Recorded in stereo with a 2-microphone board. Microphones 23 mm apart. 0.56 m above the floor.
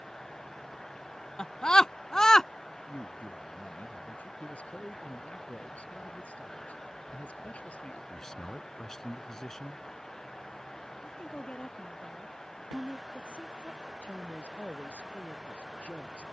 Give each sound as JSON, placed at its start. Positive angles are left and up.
{"t": 1.4, "sound": "a scream", "side_deg": 35}
{"t": 2.9, "sound": "a man speaking", "side_deg": 75}
{"t": 4.4, "sound": "a man speaking", "side_deg": 80}
{"t": 8.1, "sound": "a man speaking", "side_deg": 20}
{"t": 11.0, "sound": "a woman speaking", "side_deg": 40}
{"t": 14.0, "sound": "a woman speaking", "side_deg": 55}